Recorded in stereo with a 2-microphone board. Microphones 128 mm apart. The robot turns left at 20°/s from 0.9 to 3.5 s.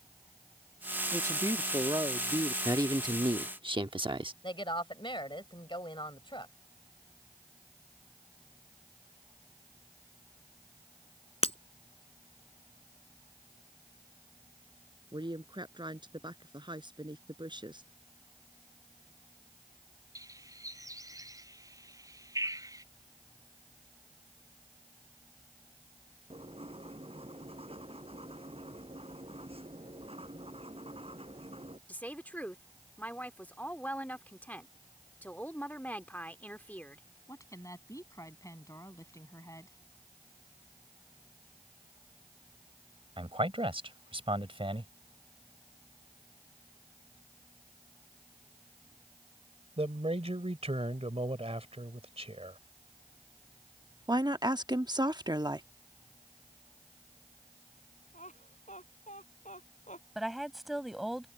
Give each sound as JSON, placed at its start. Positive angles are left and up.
{"t": 1.1, "sound": "a man speaking", "side_deg": -20}
{"t": 2.6, "sound": "a man speaking", "side_deg": -30}
{"t": 4.4, "sound": "a woman speaking", "side_deg": 40}
{"t": 11.4, "sound": "breaking glass", "side_deg": 50}
{"t": 15.1, "sound": "a woman speaking", "side_deg": -35}
{"t": 20.1, "sound": "a bird", "side_deg": -25}
{"t": 26.3, "sound": "writing", "side_deg": -50}
{"t": 31.9, "sound": "a woman speaking", "side_deg": 15}
{"t": 37.3, "sound": "a woman speaking", "side_deg": 25}
{"t": 43.2, "sound": "a man speaking", "side_deg": -45}
{"t": 49.8, "sound": "a man speaking", "side_deg": -55}
{"t": 54.1, "sound": "a woman speaking", "side_deg": -35}
{"t": 58.1, "sound": "laughter", "side_deg": 75}
{"t": 60.1, "sound": "a woman speaking", "side_deg": 0}